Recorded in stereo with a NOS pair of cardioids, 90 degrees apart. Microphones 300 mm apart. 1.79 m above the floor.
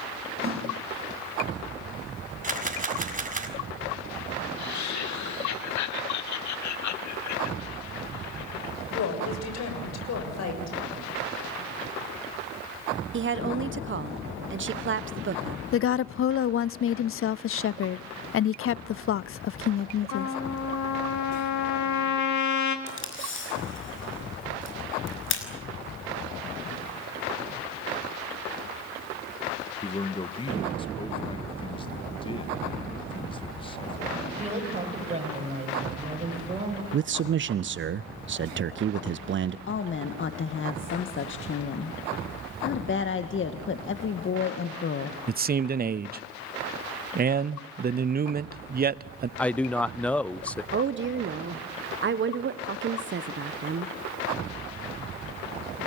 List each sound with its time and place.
0.4 s a thud: 30° right, 8.5 m
2.4 s a camera shutter: 25° right, 5 m
4.6 s laughter: 65° left, 2.5 m
8.9 s a woman speaking: 60° left, 7 m
13.1 s a woman speaking: 40° right, 1.5 m
15.7 s a woman speaking: 45° left, 0.7 m
20.1 s a trumpet: 65° left, 3.5 m
22.9 s tape being pulled: 45° left, 6.5 m
29.8 s a man speaking: 15° left, 1.8 m
34.4 s a woman speaking: 20° right, 10 m
36.9 s a man speaking: 40° right, 0.6 m
39.7 s a woman speaking: 40° left, 1.9 m
45.3 s a man speaking: 30° right, 0.7 m
49.4 s a man speaking: 5° left, 0.6 m
50.7 s a woman speaking: 40° right, 1.2 m